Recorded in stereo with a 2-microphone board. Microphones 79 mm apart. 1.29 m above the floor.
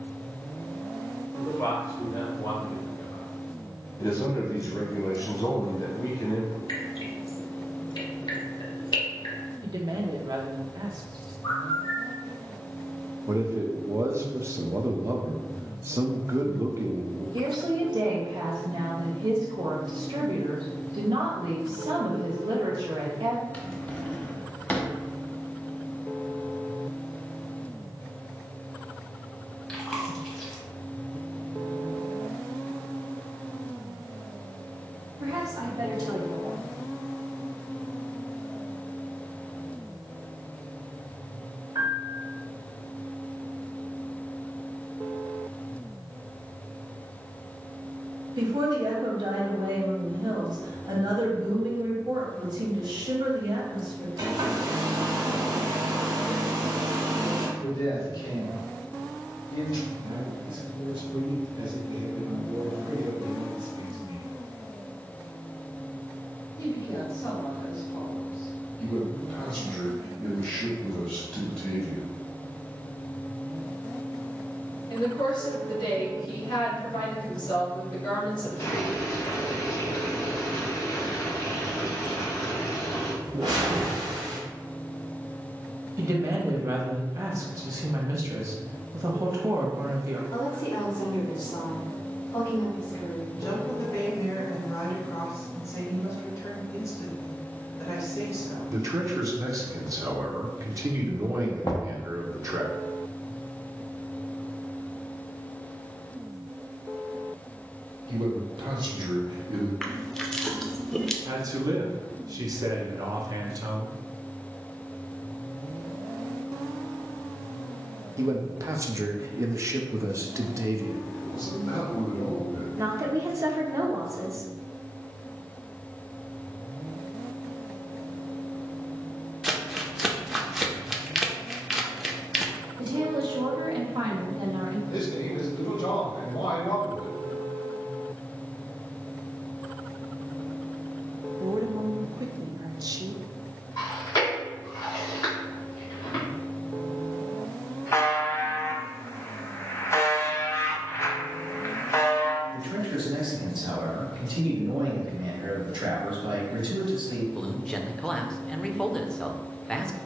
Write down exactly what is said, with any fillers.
It is under these regulations only that we can implement. You demanded it rather than ask. What if it was for some other lover? Some good-looking... Scarcely a day passed now that his corps of distributors did not leave some of his literature at F. Perhaps I'd better tell you more. Before the echo died away over the hills, another booming report would seem to shiver the atmosphere. The death came. In my was free as if they had been on board free of the United States Navy. He began somewhat as follows. You were a passenger in the ship with us to Batavia. In the course of the day, he had provided himself with the garments of trees. He demanded rather than asked to see my mistress, with a hauteur born of the earth. Alexei Alexandrovich saw him, plucking up his courage. Jump with the bay mirror and ride across and say he must return instantly, that I say so. The treacherous Mexicans, however, continued annoying the commander of the trek. You were a passenger in... Had to live, she said in an offhand tone. He went a passenger in the ship with us to Batavia. Was the map wounded all of it? Not that we had suffered no losses. The tail is shorter and finer than our... This name is Little John and wide Robin Hood. Board among them quickly, cried she. Mexicans, however, continued annoying the commander of the trappers by gratuitously... The balloon gently collapsed and refolded itself, fast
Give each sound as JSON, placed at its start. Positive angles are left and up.
{"t": 1.4, "sound": "a man speaking", "side_deg": 35, "distance_m": 1.4}
{"t": 4.0, "sound": "a man speaking", "side_deg": 60, "distance_m": 0.8}
{"t": 6.7, "sound": "dripping", "side_deg": 75, "distance_m": 1.0}
{"t": 9.6, "sound": "a woman speaking", "side_deg": -60, "distance_m": 0.8}
{"t": 11.4, "sound": "a bird", "side_deg": 70, "distance_m": 1.4}
{"t": 13.2, "sound": "a man speaking", "side_deg": -35, "distance_m": 0.6}
{"t": 17.3, "sound": "a woman speaking", "side_deg": -70, "distance_m": 1.3}
{"t": 23.5, "sound": "a drawer", "side_deg": 20, "distance_m": 0.6}
{"t": 29.7, "sound": "chewing", "side_deg": 10, "distance_m": 1.1}
{"t": 35.2, "sound": "a woman speaking", "side_deg": -75, "distance_m": 0.9}
{"t": 41.8, "sound": "a piano", "side_deg": -80, "distance_m": 1.7}
{"t": 48.4, "sound": "a woman speaking", "side_deg": -70, "distance_m": 1.5}
{"t": 54.2, "sound": "a hair dryer", "side_deg": -60, "distance_m": 1.8}
{"t": 57.6, "sound": "a man speaking", "side_deg": 55, "distance_m": 1.8}
{"t": 59.9, "sound": "a man speaking", "side_deg": -85, "distance_m": 1.8}
{"t": 66.6, "sound": "a woman speaking", "side_deg": 45, "distance_m": 1.9}
{"t": 68.8, "sound": "a man speaking", "side_deg": 20, "distance_m": 1.2}
{"t": 74.9, "sound": "a woman speaking", "side_deg": 65, "distance_m": 1.9}
{"t": 78.6, "sound": "boiling", "side_deg": 40, "distance_m": 2.0}
{"t": 83.2, "sound": "a whoosh", "side_deg": -60, "distance_m": 1.3}
{"t": 86.0, "sound": "a woman speaking", "side_deg": -45, "distance_m": 1.2}
{"t": 90.3, "sound": "a woman speaking", "side_deg": 65, "distance_m": 1.8}
{"t": 93.3, "sound": "a woman speaking", "side_deg": 40, "distance_m": 2.0}
{"t": 98.7, "sound": "a man speaking", "side_deg": -45, "distance_m": 0.8}
{"t": 101.6, "sound": "knocking", "side_deg": 55, "distance_m": 0.8}
{"t": 108.1, "sound": "a man speaking", "side_deg": -80, "distance_m": 1.5}
{"t": 109.8, "sound": "crushing", "side_deg": 5, "distance_m": 0.5}
{"t": 111.2, "sound": "a man speaking", "side_deg": -50, "distance_m": 0.6}
{"t": 118.2, "sound": "a man speaking", "side_deg": -40, "distance_m": 0.6}
{"t": 121.1, "sound": "a man speaking", "side_deg": 55, "distance_m": 1.8}
{"t": 122.8, "sound": "a woman speaking", "side_deg": -40, "distance_m": 0.8}
{"t": 129.4, "sound": "crumpling", "side_deg": -5, "distance_m": 0.6}
{"t": 132.8, "sound": "a woman speaking", "side_deg": -75, "distance_m": 1.2}
{"t": 134.9, "sound": "a man speaking", "side_deg": 70, "distance_m": 1.3}
{"t": 141.4, "sound": "a woman speaking", "side_deg": -50, "distance_m": 0.5}
{"t": 143.8, "sound": "chewing", "side_deg": 55, "distance_m": 1.5}
{"t": 147.9, "sound": "a buzzer", "side_deg": 35, "distance_m": 0.6}
{"t": 152.5, "sound": "a man speaking", "side_deg": -80, "distance_m": 1.8}
{"t": 157.3, "sound": "a man speaking", "side_deg": 10, "distance_m": 0.5}